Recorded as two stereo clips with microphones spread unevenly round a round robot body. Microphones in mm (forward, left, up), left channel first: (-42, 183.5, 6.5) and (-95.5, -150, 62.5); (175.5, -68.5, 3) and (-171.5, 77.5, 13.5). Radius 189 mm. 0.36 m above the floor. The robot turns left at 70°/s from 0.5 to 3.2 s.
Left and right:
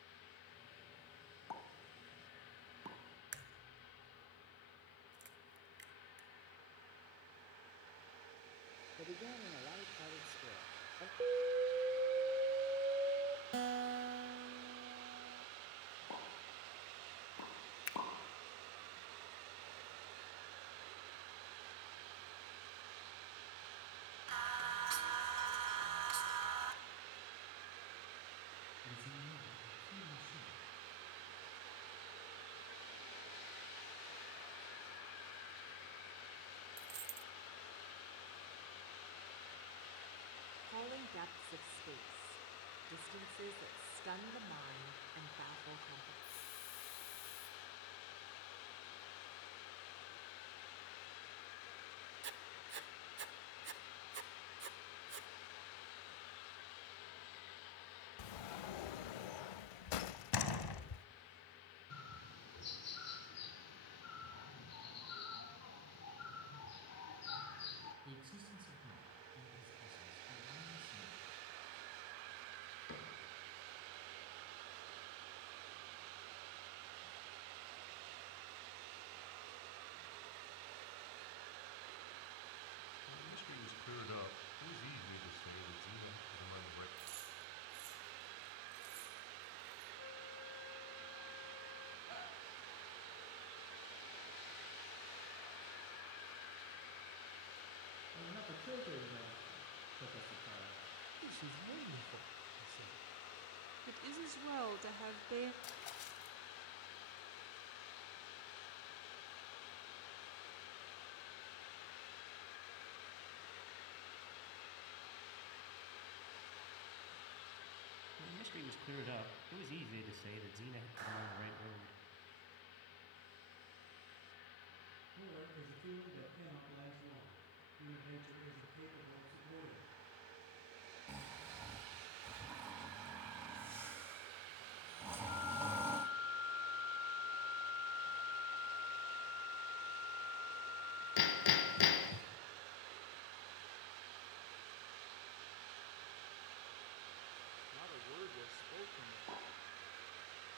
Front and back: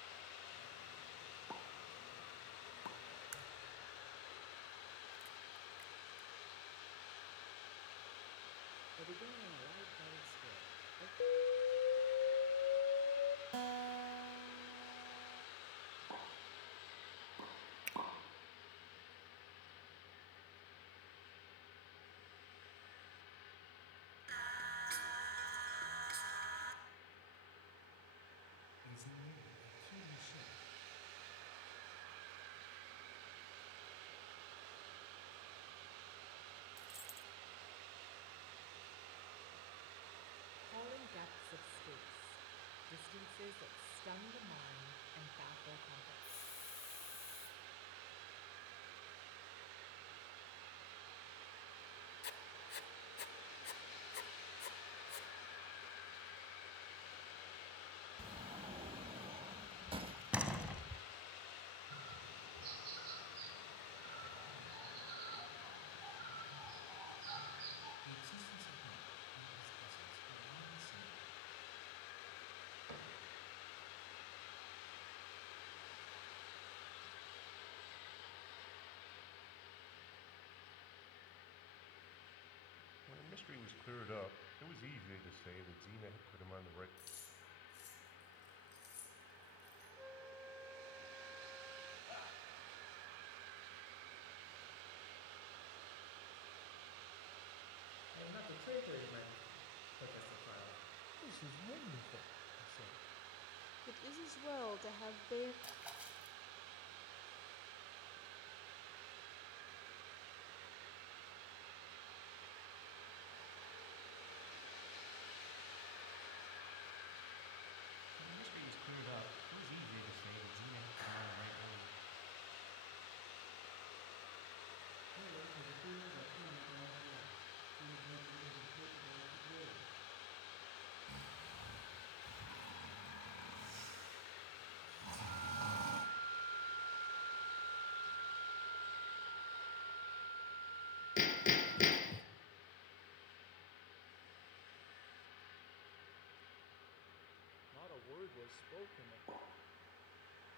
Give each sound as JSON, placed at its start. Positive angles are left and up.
{"t": 1.5, "sound": "a pop", "azimuth_deg": 75, "distance_m": 2.5}
{"t": 3.3, "sound": "a crack", "azimuth_deg": -165, "distance_m": 1.7}
{"t": 9.0, "sound": "a man speaking", "azimuth_deg": 175, "distance_m": 1.2}
{"t": 11.2, "sound": "an alarm", "azimuth_deg": -30, "distance_m": 1.5}
{"t": 13.5, "sound": "a guitar", "azimuth_deg": -160, "distance_m": 0.8}
{"t": 16.1, "sound": "a pop", "azimuth_deg": 110, "distance_m": 6.0}
{"t": 17.9, "sound": "a finger snap", "azimuth_deg": 90, "distance_m": 1.4}
{"t": 24.3, "sound": "singing", "azimuth_deg": -135, "distance_m": 2.5}
{"t": 28.8, "sound": "a man speaking", "azimuth_deg": -10, "distance_m": 3.5}
{"t": 36.8, "sound": "a dropped coin", "azimuth_deg": -115, "distance_m": 1.1}
{"t": 40.7, "sound": "a woman speaking", "azimuth_deg": -150, "distance_m": 1.3}
{"t": 46.2, "sound": "a hiss", "azimuth_deg": 30, "distance_m": 4.5}
{"t": 52.2, "sound": "writing", "azimuth_deg": -55, "distance_m": 1.3}
{"t": 58.2, "sound": "a sliding door", "azimuth_deg": 80, "distance_m": 0.6}
{"t": 60.3, "sound": "a door slam", "azimuth_deg": 70, "distance_m": 1.9}
{"t": 61.9, "sound": "a bird", "azimuth_deg": 130, "distance_m": 3.5}
{"t": 68.0, "sound": "a man speaking", "azimuth_deg": -20, "distance_m": 5.0}
{"t": 72.9, "sound": "a cupboard door", "azimuth_deg": 135, "distance_m": 8.0}
{"t": 83.1, "sound": "a man speaking", "azimuth_deg": 65, "distance_m": 2.0}
{"t": 87.0, "sound": "keys jangling", "azimuth_deg": -80, "distance_m": 10.0}
{"t": 90.0, "sound": "a flute", "azimuth_deg": 70, "distance_m": 1.9}
{"t": 92.1, "sound": "a shout", "azimuth_deg": -55, "distance_m": 8.5}
{"t": 98.1, "sound": "a man speaking", "azimuth_deg": -15, "distance_m": 4.0}
{"t": 101.2, "sound": "a man speaking", "azimuth_deg": -95, "distance_m": 1.5}
{"t": 103.9, "sound": "a woman speaking", "azimuth_deg": -95, "distance_m": 0.9}
{"t": 105.6, "sound": "a splash", "azimuth_deg": 70, "distance_m": 2.5}
{"t": 118.2, "sound": "a man speaking", "azimuth_deg": -170, "distance_m": 3.0}
{"t": 121.0, "sound": "a clap", "azimuth_deg": -60, "distance_m": 5.5}
{"t": 125.2, "sound": "a man speaking", "azimuth_deg": -140, "distance_m": 5.5}
{"t": 131.1, "sound": "snoring", "azimuth_deg": 165, "distance_m": 1.5}
{"t": 135.2, "sound": "a flute", "azimuth_deg": 80, "distance_m": 6.5}
{"t": 141.2, "sound": "hammering", "azimuth_deg": 50, "distance_m": 1.9}
{"t": 147.7, "sound": "a man speaking", "azimuth_deg": -85, "distance_m": 1.1}
{"t": 149.3, "sound": "a pop", "azimuth_deg": -125, "distance_m": 8.5}